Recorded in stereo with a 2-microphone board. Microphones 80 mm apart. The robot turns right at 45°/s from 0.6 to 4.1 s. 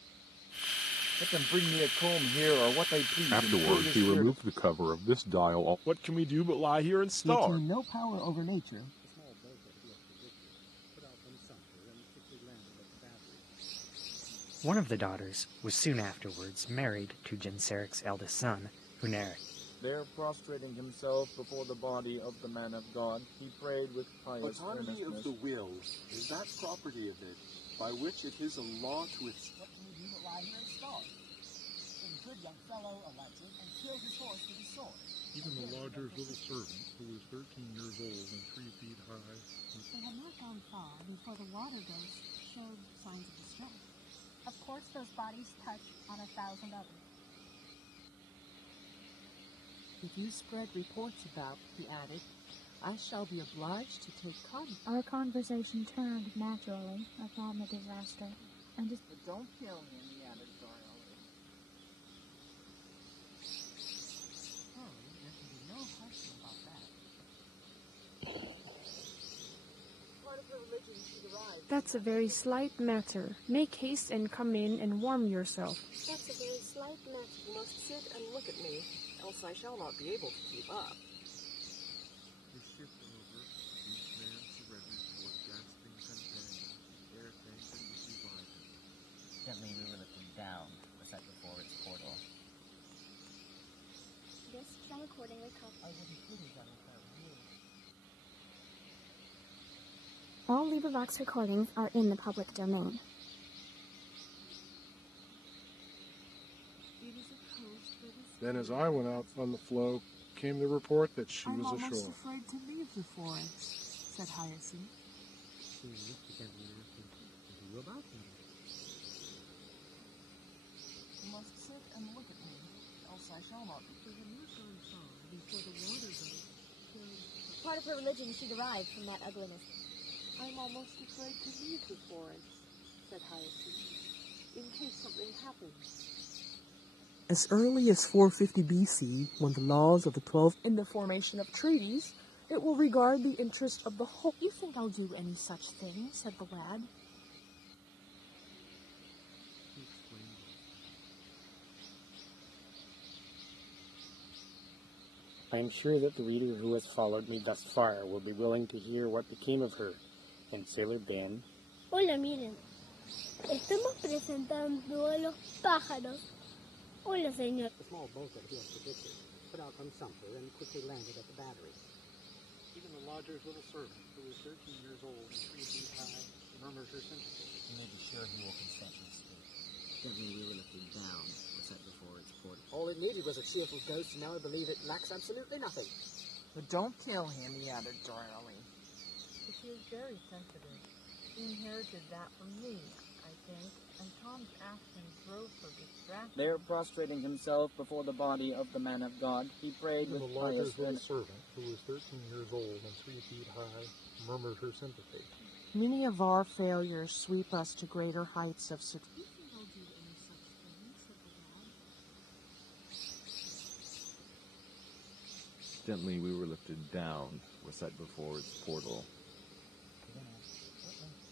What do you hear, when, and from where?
1.2 s a man speaking: 70° right; by 4.3 s 60° left
3.3 s a man speaking: 150° right; by 5.8 s 115° right
5.9 s a man speaking: centre (ahead or behind)
7.2 s a man speaking: 65° left (ahead or behind)
9.0 s a man speaking: 35° left (ahead or behind)
14.6 s a man speaking: 10° left (ahead or behind)
19.8 s a man speaking: 60° left (ahead or behind)
24.4 s a man speaking: 65° right (ahead or behind)
29.6 s a man speaking: 65° right (ahead or behind)
35.3 s a man speaking: 5° right (ahead or behind)
39.9 s a woman speaking: 80° right
44.5 s a woman speaking: 30° left (ahead or behind)
50.0 s a woman speaking: 60° left (ahead or behind)
54.9 s a woman speaking: 45° right (ahead or behind)
59.1 s a woman speaking: 45° right (ahead or behind)
64.8 s a man speaking: 5° left (ahead or behind)
68.2 s a gunshot: 85° right
70.2 s a woman speaking: 80° right
71.7 s a woman speaking: 25° right (ahead or behind)
76.1 s a woman speaking: 65° right (ahead or behind)
77.5 s a woman speaking: 20° left (ahead or behind)
82.5 s a man speaking: 35° left (ahead or behind)
89.4 s a man speaking: 25° left (ahead or behind)
94.5 s a woman speaking: 25° left (ahead or behind)
95.8 s a woman speaking: 55° left (ahead or behind)
100.5 s a woman speaking: 45° right (ahead or behind)
107.0 s a woman speaking: 25° left (ahead or behind)
108.4 s a man speaking: 5° right (ahead or behind)
111.4 s a woman speaking: 40° right (ahead or behind)
115.7 s a man speaking: 40° right (ahead or behind)
121.2 s a woman speaking: 55° left (ahead or behind)
124.0 s a woman speaking: 65° left (ahead or behind)
127.6 s a woman speaking: 70° left (ahead or behind)
130.4 s a woman speaking: 10° left (ahead or behind)
137.3 s a woman speaking: 40° left (ahead or behind)
140.6 s a woman speaking: 50° left (ahead or behind)
144.4 s a woman speaking: 65° left (ahead or behind)
149.8 s a man speaking: centre (ahead or behind)
155.5 s a man speaking: 85° right
161.9 s a child speaking: 20° left (ahead or behind)
167.8 s a man speaking: 50° left (ahead or behind)
172.7 s a man speaking: 10° left (ahead or behind)
177.7 s a man speaking: 85° left
180.0 s a man speaking: 80° left
182.7 s a man speaking: 55° left (ahead or behind)
186.6 s a woman speaking: 40° left (ahead or behind)
189.5 s a woman speaking: 20° left (ahead or behind)
196.4 s a man speaking: 80° left
200.0 s a man speaking: 65° right (ahead or behind)
205.7 s a woman speaking: 60° left (ahead or behind)
209.2 s a woman speaking: 85° left
215.8 s a man speaking: 25° right (ahead or behind)
220.1 s a man speaking: 45° right (ahead or behind)